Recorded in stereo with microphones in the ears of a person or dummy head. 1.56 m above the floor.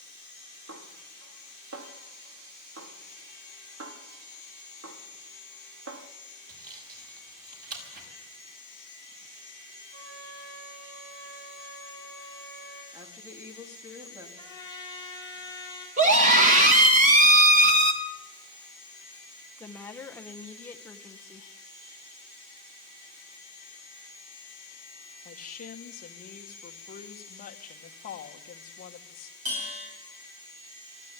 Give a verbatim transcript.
After the evil spirit left, the matter of immediate urgency. My shins and knees were bruised much in the fall against one of the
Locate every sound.
0.7 s a snare drum: 75° right (ahead or behind), 1.9 m
6.5 s sawing: 50° right (ahead or behind), 5.5 m
9.9 s a flute: 65° right (ahead or behind), 7.5 m
12.9 s a woman speaking: 15° right (ahead or behind), 3 m
14.4 s a trumpet: 20° left (ahead or behind), 4.5 m
16.0 s a scream: 40° right (ahead or behind), 2 m
19.6 s a woman speaking: 5° left (ahead or behind), 1.2 m
25.2 s a woman speaking: 40° left (ahead or behind), 1.4 m
29.4 s a bell: 75° right (ahead or behind), 9.5 m